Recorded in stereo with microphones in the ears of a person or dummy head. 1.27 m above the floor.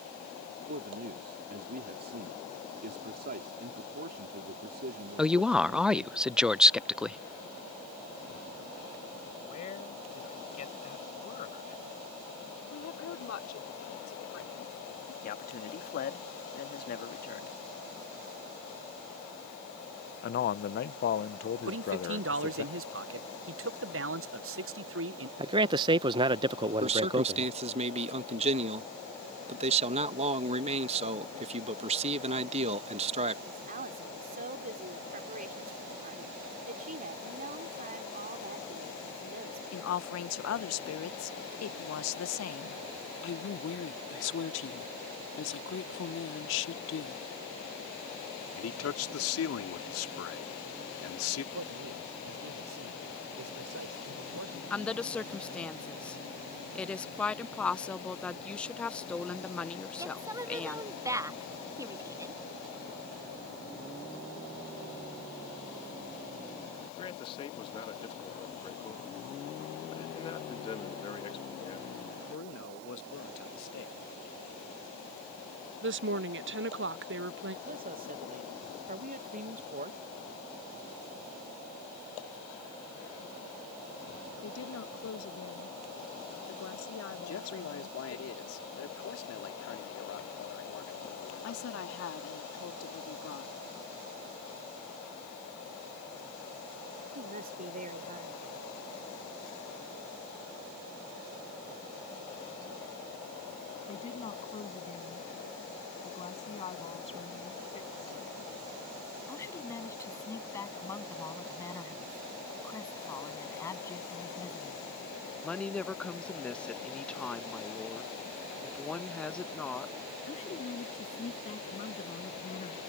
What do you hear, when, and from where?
0.7 s a man speaking: 45° right (ahead or behind)
5.2 s a woman speaking: 5° right (ahead or behind)
9.5 s a man speaking: 45° left (ahead or behind)
12.7 s a woman speaking: 85° left
15.2 s a man speaking: 50° left (ahead or behind)
20.2 s a man speaking: 50° left (ahead or behind)
21.6 s a man speaking: 60° right (ahead or behind)
25.4 s a man speaking: 25° right (ahead or behind)
26.8 s a man speaking: 35° right (ahead or behind)
33.5 s a woman speaking: 40° right (ahead or behind)
39.7 s a woman speaking: 75° left (ahead or behind)
43.2 s a woman speaking: 70° left (ahead or behind)
48.5 s a man speaking: 85° left
51.5 s a man speaking: 85° right
54.7 s a woman speaking: 5° left (ahead or behind)
60.0 s a woman speaking: 10° right (ahead or behind)
66.8 s a man speaking: 25° left (ahead or behind)
72.3 s a man speaking: 65° left (ahead or behind)
75.8 s a woman speaking: 50° right (ahead or behind)
77.7 s a man speaking: 40° right (ahead or behind)
84.4 s a woman speaking: 90° left
87.3 s a man speaking: 75° left (ahead or behind)
91.4 s a woman speaking: 75° left (ahead or behind)
97.2 s a woman speaking: 40° right (ahead or behind)
103.9 s a woman speaking: 35° left (ahead or behind)
109.3 s a woman speaking: 20° left (ahead or behind)
115.4 s a woman speaking: 10° left (ahead or behind)
120.3 s a woman speaking: 40° left (ahead or behind)